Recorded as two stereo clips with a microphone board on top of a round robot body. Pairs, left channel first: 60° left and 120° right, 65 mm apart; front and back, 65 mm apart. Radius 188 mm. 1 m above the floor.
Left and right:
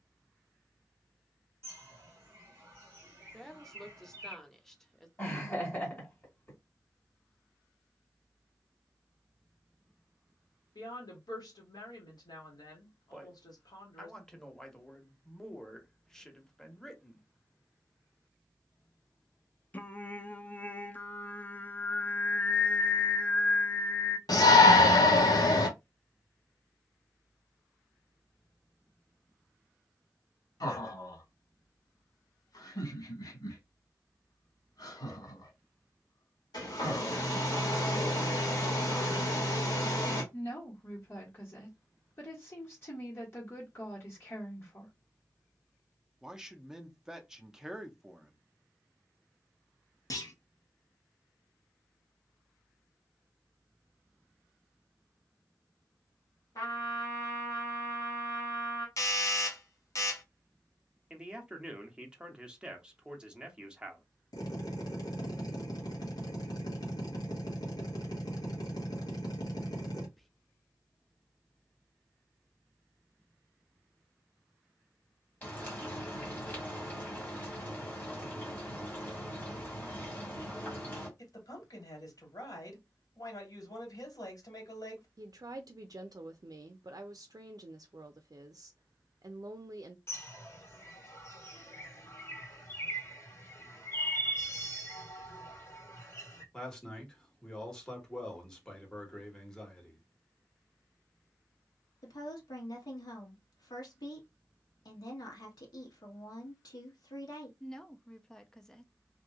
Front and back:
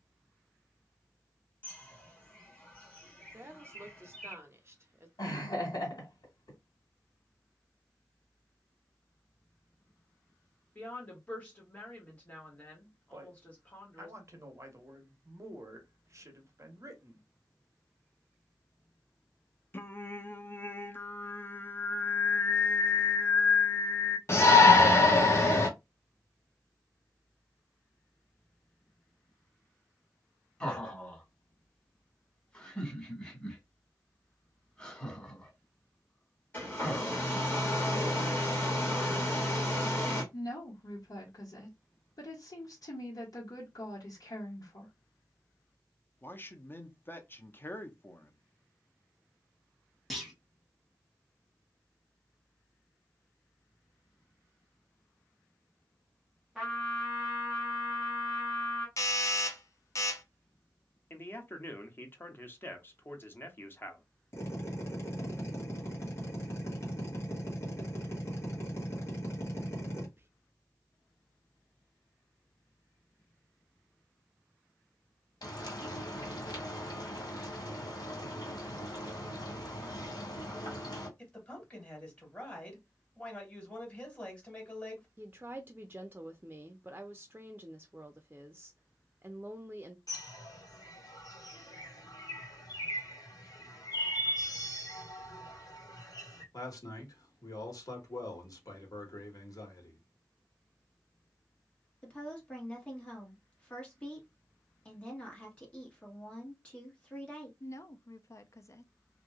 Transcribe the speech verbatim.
Travis looked astonished. As Beyond a burst of merriment now and then, But almost as ponderous. I want to know why the word moor should have been written. No, replied Cosette, but it seems to me that the good God is caring for. Why should men fetch and carry for him? In the afternoon, he turned his steps towards his nephew's house. If the Pumpkinhead is to ride, why not use one of his legs to make a leg? He tried to be gentle with me, but I was strange in this world of his, and lonely and... Last night, we all slept well in spite of our grave anxiety. The pillows bring nothing home. First beat, and then not have to eat for one, two, three days. No, replied Cosette.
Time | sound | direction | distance
1.6 | a bird | 70° right | 1.1 m
3.3 | a woman speaking | 145° left | 1.0 m
5.2 | laughter | straight ahead | 1.8 m
10.8 | a woman speaking | 65° left | 1.5 m
13.1 | a man speaking | 140° left | 1.1 m
19.7 | singing | 20° left | 0.8 m
24.3 | a shout | 50° left | 0.6 m
30.6 | laughter | 75° left | 2 m
36.5 | a hair dryer | 60° left | 1.5 m
40.3 | a woman speaking | 10° left | 1.5 m
46.2 | a man speaking | 40° right | 0.9 m
50.1 | a clunk | 85° left | 1.1 m
56.5 | a trumpet | 95° left | 0.6 m
59.0 | a doorbell | 30° left | 1.2 m
61.1 | a man speaking | 50° right | 1.1 m
64.3 | a drill | 50° left | 1.1 m
70.2 | whispering | 150° left | 0.6 m
75.4 | frying | 5° right | 2.0 m
81.2 | a man speaking | 70° left | 1.9 m
85.2 | a woman speaking | 125° right | 0.6 m
90.1 | a bird | 15° left | 1.5 m
96.5 | a man speaking | 20° right | 1.4 m
102.0 | a woman speaking | 70° left | 1.3 m
107.6 | a woman speaking | 20° right | 0.7 m